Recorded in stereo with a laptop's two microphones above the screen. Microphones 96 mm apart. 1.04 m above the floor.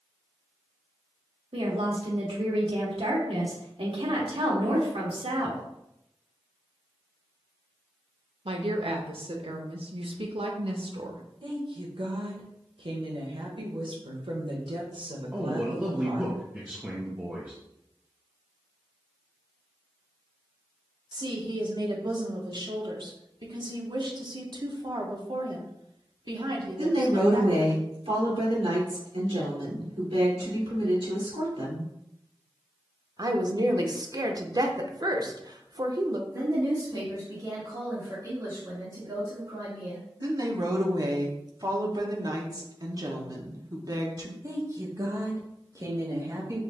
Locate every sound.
1.5 s a woman speaking: 75° right (ahead or behind), 1.6 m
8.4 s a woman speaking: 75° right (ahead or behind), 0.7 m
11.4 s a woman speaking: 60° right (ahead or behind), 1.0 m
15.3 s a man speaking: 20° right (ahead or behind), 0.9 m
21.1 s a woman speaking: 50° right (ahead or behind), 0.9 m
26.8 s a woman speaking: 80° right, 2.5 m
33.2 s a woman speaking: 45° right (ahead or behind), 0.5 m
36.3 s a woman speaking: 40° right (ahead or behind), 1.7 m
40.2 s a woman speaking: 40° right (ahead or behind), 0.9 m
44.4 s a woman speaking: 35° right (ahead or behind), 1.4 m